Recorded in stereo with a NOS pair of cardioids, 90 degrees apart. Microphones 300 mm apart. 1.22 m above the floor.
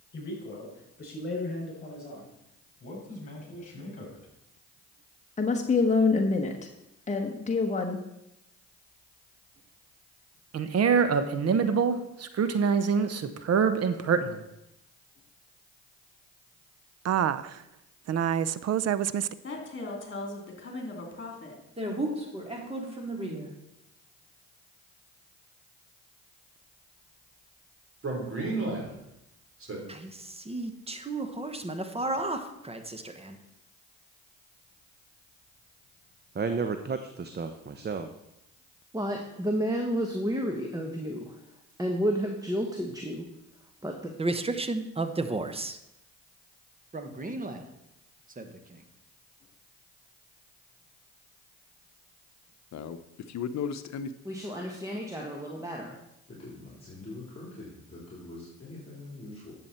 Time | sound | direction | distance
0.1 | a man speaking | 35° left | 5.5 m
2.8 | a man speaking | 25° left | 6 m
5.4 | a woman speaking | 25° left | 1.1 m
10.5 | a man speaking | 55° right | 1.0 m
17.1 | a woman speaking | 55° right | 0.6 m
19.4 | a woman speaking | 40° left | 3.5 m
21.8 | a woman speaking | 20° right | 3 m
28.0 | a man speaking | 45° right | 4 m
29.9 | a man speaking | 20° right | 1.2 m
36.4 | a man speaking | 35° right | 0.7 m
38.9 | a woman speaking | 10° right | 1.3 m
44.2 | a man speaking | 20° right | 1.0 m
46.9 | a man speaking | 30° right | 1.5 m
52.7 | a man speaking | 65° left | 0.9 m
54.2 | a woman speaking | 10° right | 1.6 m
56.3 | a man speaking | 20° left | 4 m